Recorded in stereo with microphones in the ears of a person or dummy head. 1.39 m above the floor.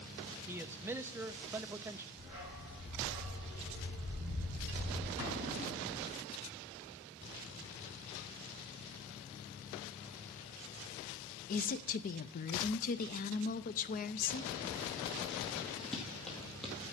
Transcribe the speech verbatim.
He is Minister Plenipotentiary. Is it to be a burden to the animal which wears it?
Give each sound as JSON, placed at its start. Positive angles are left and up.
{"t": 0.5, "sound": "a man speaking", "side_deg": -10, "distance_m": 0.6}
{"t": 2.2, "sound": "a dog barking", "side_deg": -5, "distance_m": 8.5}
{"t": 5.2, "sound": "an explosion", "side_deg": -20, "distance_m": 8.5}
{"t": 11.5, "sound": "a woman speaking", "side_deg": 40, "distance_m": 0.5}
{"t": 15.9, "sound": "running footsteps", "side_deg": 0, "distance_m": 1.8}